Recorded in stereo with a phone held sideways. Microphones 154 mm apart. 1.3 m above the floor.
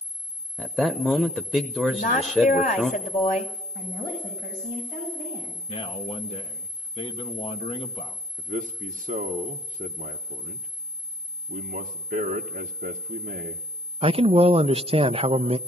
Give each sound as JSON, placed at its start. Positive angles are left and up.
{"t": 0.6, "sound": "a man speaking", "side_deg": 5, "distance_m": 0.8}
{"t": 1.9, "sound": "a woman speaking", "side_deg": 55, "distance_m": 3.0}
{"t": 3.8, "sound": "a woman speaking", "side_deg": -25, "distance_m": 7.5}
{"t": 5.7, "sound": "a man speaking", "side_deg": 40, "distance_m": 1.6}
{"t": 8.4, "sound": "a man speaking", "side_deg": -70, "distance_m": 1.1}
{"t": 14.0, "sound": "a man speaking", "side_deg": -40, "distance_m": 0.5}